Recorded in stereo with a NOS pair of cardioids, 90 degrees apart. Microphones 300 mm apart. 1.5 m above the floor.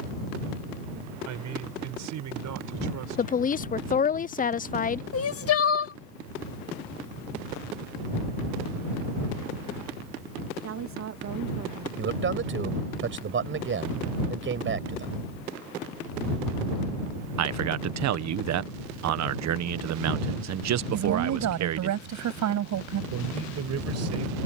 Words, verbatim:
I mean, in seeming not to trust. The police were thoroughly satisfied. Please stop! Callie saw it rolling toward him. He looked down the tube, touched the button again, and came back to them. I forgot to tell you that on our journey into the mountains, and just before I was carried bereft of her final hope. We'll leave the river safe.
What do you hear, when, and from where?
1.2 s a man speaking: 70° right; by 3.5 s 75° right
3.2 s a woman speaking: 30° left
5.1 s crying: 50° left
10.6 s a woman speaking: 65° right
12.0 s a man speaking: 40° right
17.4 s a man speaking: 65° right
20.9 s a woman speaking: 70° right
23.1 s a man speaking: 60° right